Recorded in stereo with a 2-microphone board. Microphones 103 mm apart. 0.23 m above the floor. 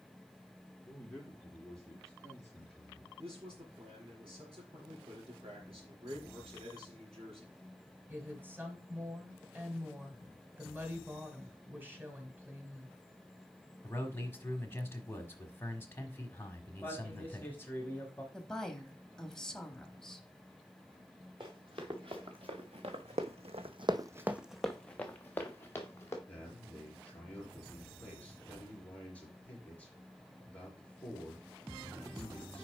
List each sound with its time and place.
0.8 s a man speaking: 10° left (ahead or behind), 4 m; by 3.1 s centre (ahead or behind), 5 m
3.2 s a man speaking: 65° right (ahead or behind), 4 m
8.1 s a woman speaking: 20° right (ahead or behind), 1.8 m
13.8 s a man speaking: 20° left (ahead or behind), 1.3 m
16.8 s a man speaking: 20° left (ahead or behind), 1.3 m
18.3 s a woman speaking: 5° left (ahead or behind), 1.0 m
21.4 s running footsteps: 55° right (ahead or behind), 2.5 m; by 26.2 s 30° left (ahead or behind), 2 m
26.3 s a man speaking: 15° left (ahead or behind), 4.5 m